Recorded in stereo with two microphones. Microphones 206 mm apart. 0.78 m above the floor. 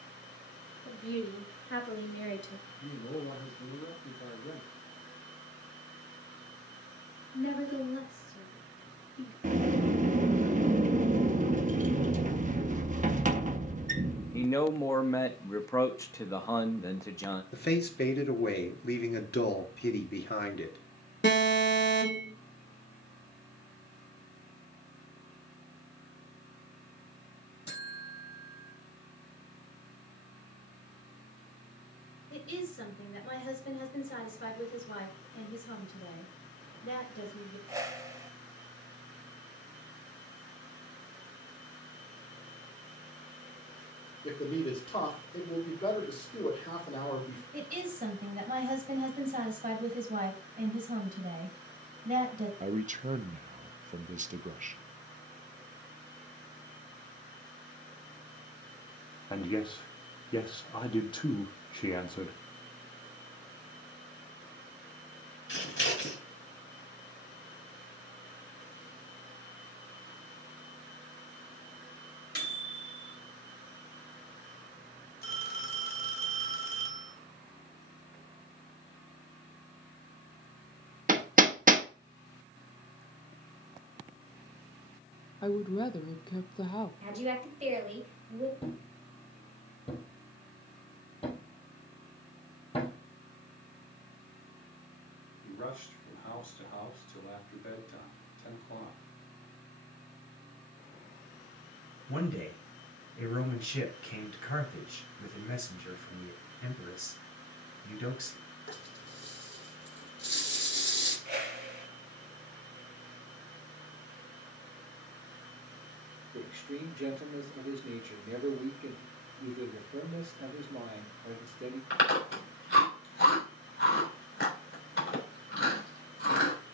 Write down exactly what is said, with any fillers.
of beauty, happily married to. You know what has been erected by right. Nevertheless, sir, be He no more met reproach to the Hun than to John. The face faded away, leaving a dull pity behind it. It is something that my husband has been satisfied with his wife and his home today. That does me good. If the meat is tough, it will be better to stew it half an hour before. It is something that my husband has been satisfied with his wife and his home today. That does. I return now from this digression. And yes, yes, I did too, she answered. I would rather have kept the house. Had you acted fairly, would... He rushed from house to house till after bedtime, ten o'clock. One day, a Roman ship came to Carthage with a messenger from the Empress Eudoxia. The extreme gentleness of his nature never weakened either the firmness of his mind or the steady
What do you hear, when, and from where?
0.8 s a woman speaking: 55° left (ahead or behind), 2.5 m; by 2.6 s 60° left (ahead or behind), 1.9 m
2.7 s a man speaking: 55° left (ahead or behind), 1.6 m
7.3 s a woman speaking: 70° left (ahead or behind), 3 m
9.4 s a sliding door: 40° right (ahead or behind), 0.6 m
14.3 s a man speaking: 15° left (ahead or behind), 0.8 m
17.5 s a man speaking: 50° left (ahead or behind), 1.3 m
21.2 s an alarm: 60° left (ahead or behind), 2.5 m
27.7 s a buzzer: 60° left (ahead or behind), 4.5 m
32.3 s a woman speaking: 70° left (ahead or behind), 5 m
37.7 s a whoosh: 15° right (ahead or behind), 1.0 m
44.2 s a man speaking: 35° left (ahead or behind), 3 m
47.5 s a woman speaking: 45° right (ahead or behind), 3 m
52.6 s a man speaking: 40° right (ahead or behind), 0.6 m
59.3 s a man speaking: 20° left (ahead or behind), 1.2 m
65.5 s scissors: 70° left (ahead or behind), 3 m
72.3 s a microwave: 55° right (ahead or behind), 2.5 m
75.2 s a phone ringing: 50° left (ahead or behind), 1.9 m
81.1 s hammering: 40° right (ahead or behind), 0.8 m
85.4 s a woman speaking: 20° left (ahead or behind), 0.6 m
87.0 s a woman speaking: 35° right (ahead or behind), 3.5 m
88.6 s a thud: 30° left (ahead or behind), 1.7 m
95.4 s a man speaking: 75° left (ahead or behind), 4 m
102.1 s a man speaking: 85° left, 3.5 m
108.7 s a rattle: 65° left (ahead or behind), 5 m
111.2 s a whoosh: 55° right (ahead or behind), 1.4 m
116.3 s a man speaking: 60° right (ahead or behind), 2 m
121.9 s chewing: 75° left (ahead or behind), 3.5 m